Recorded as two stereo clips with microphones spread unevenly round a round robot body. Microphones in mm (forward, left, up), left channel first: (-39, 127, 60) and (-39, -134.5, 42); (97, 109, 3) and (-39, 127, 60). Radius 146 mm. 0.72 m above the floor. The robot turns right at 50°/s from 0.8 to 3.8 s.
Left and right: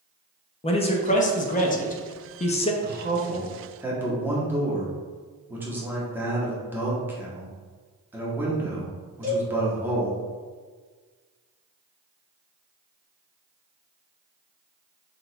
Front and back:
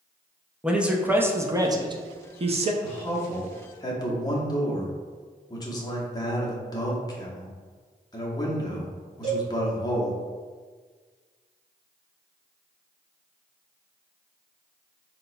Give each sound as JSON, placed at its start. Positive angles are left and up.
{"t": 0.6, "sound": "a man speaking", "azimuth_deg": 45, "distance_m": 0.5}
{"t": 2.8, "sound": "a man speaking", "azimuth_deg": -65, "distance_m": 0.7}
{"t": 9.2, "sound": "a cowbell", "azimuth_deg": -130, "distance_m": 1.9}